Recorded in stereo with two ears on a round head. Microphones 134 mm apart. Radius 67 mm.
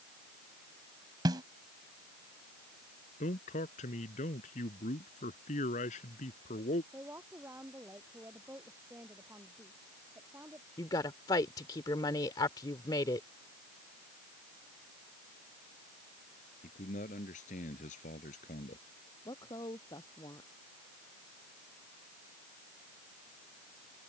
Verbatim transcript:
Don't talk to me, don't, you brute, for fear I should be provoked. They walked around the lake to where the boat was stranded upon the beach, but found it... You've got to fight to keep your money after you've made it. He could not understand his father's conduct. What clothes dost want?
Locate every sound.
1.2 s a snare drum: 30° right (ahead or behind)
3.2 s a man speaking: 50° left (ahead or behind)
6.9 s a woman speaking: 15° right (ahead or behind)
10.8 s a woman speaking: 25° left (ahead or behind)
16.6 s a man speaking: 50° left (ahead or behind)
19.2 s a woman speaking: 25° left (ahead or behind)